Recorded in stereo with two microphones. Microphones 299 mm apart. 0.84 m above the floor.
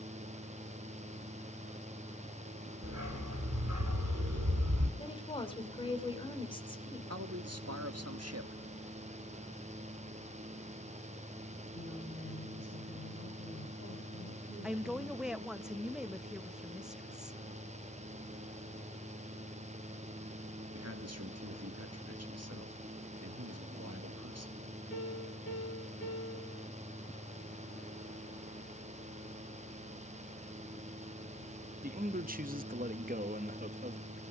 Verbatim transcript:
Then it was with gravely earnest speech. Probably the spar of some ship. I am going away at once, and you may live here with your mistress. We had this from Timothy Petrovich himself, and he was a quiet person. The Ungber chooses to let it go in the hope of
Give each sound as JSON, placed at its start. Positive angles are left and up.
{"t": 2.8, "sound": "a dog barking", "side_deg": -65, "distance_m": 4.0}
{"t": 5.0, "sound": "a woman speaking", "side_deg": 15, "distance_m": 2.5}
{"t": 7.1, "sound": "a man speaking", "side_deg": -55, "distance_m": 1.3}
{"t": 11.7, "sound": "a woman speaking", "side_deg": 50, "distance_m": 6.0}
{"t": 14.6, "sound": "a woman speaking", "side_deg": 0, "distance_m": 0.7}
{"t": 20.7, "sound": "a man speaking", "side_deg": -55, "distance_m": 1.6}
{"t": 24.9, "sound": "a piano", "side_deg": 35, "distance_m": 8.0}
{"t": 31.8, "sound": "a man speaking", "side_deg": -30, "distance_m": 0.7}